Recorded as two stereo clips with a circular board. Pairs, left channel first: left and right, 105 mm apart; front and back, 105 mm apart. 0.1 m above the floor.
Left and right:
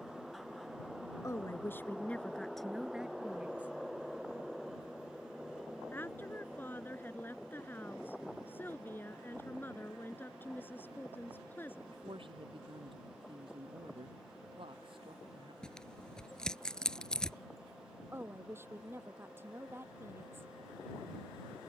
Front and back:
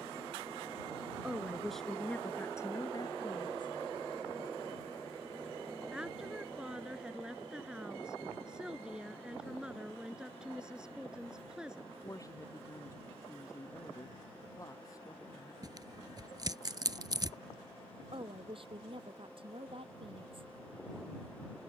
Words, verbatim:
Oh, I wish we'd never got to know that yet. After her father had left the house, Sylvia and her mother went up to Missus Fulton's pleasant, before she had begun to peruse the order, clock struck one. Oh, I wish we'd never got to know that dance.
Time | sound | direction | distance
1.2 | a woman speaking | 110° left | ?
5.9 | a woman speaking | 110° left | ?
11.9 | a woman speaking | 55° right | ?
15.6 | tearing paper | 170° left | ?
18.1 | a woman speaking | 155° right | ?